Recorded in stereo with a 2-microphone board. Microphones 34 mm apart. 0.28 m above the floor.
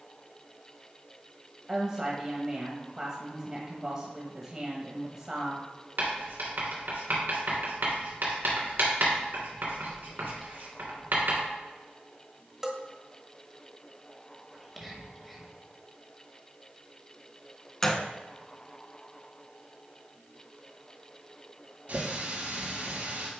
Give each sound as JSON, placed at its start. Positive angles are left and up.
{"t": 1.7, "sound": "a woman speaking", "side_deg": -20, "distance_m": 1.0}
{"t": 6.0, "sound": "writing", "side_deg": -70, "distance_m": 2.5}
{"t": 12.6, "sound": "a bell", "side_deg": -15, "distance_m": 1.3}
{"t": 14.5, "sound": "whispering", "side_deg": 0, "distance_m": 1.0}
{"t": 17.8, "sound": "a gunshot", "side_deg": 10, "distance_m": 0.7}
{"t": 21.9, "sound": "a running tap", "side_deg": -55, "distance_m": 3.0}